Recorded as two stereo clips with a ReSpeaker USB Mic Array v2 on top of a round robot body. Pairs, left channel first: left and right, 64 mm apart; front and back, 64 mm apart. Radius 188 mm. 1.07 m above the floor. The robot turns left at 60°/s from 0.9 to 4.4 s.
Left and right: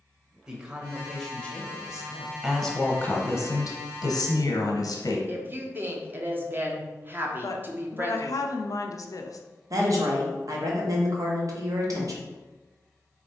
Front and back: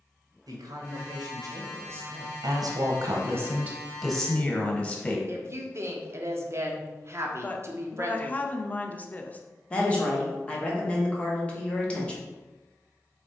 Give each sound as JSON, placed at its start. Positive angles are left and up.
{"t": 0.5, "sound": "a man speaking", "azimuth_deg": -170, "distance_m": 1.0}
{"t": 2.4, "sound": "a woman speaking", "azimuth_deg": -170, "distance_m": 1.0}
{"t": 5.3, "sound": "a woman speaking", "azimuth_deg": -145, "distance_m": 1.0}
{"t": 7.4, "sound": "a woman speaking", "azimuth_deg": 65, "distance_m": 0.6}
{"t": 9.7, "sound": "a woman speaking", "azimuth_deg": -70, "distance_m": 1.3}